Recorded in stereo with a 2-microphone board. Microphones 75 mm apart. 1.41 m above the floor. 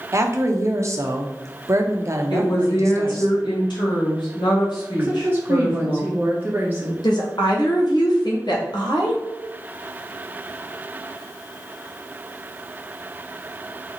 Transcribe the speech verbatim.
After a year or so, Bergman got enough. It was the answer in terms, not of speech. That's great once he worked the reason. Does either of you think that I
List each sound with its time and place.
0.1 s a woman speaking: 40° right (ahead or behind), 0.7 m
2.3 s a woman speaking: 85° left, 2 m
5.0 s a woman speaking: 25° right (ahead or behind), 0.8 m
7.0 s a woman speaking: 70° left (ahead or behind), 1.3 m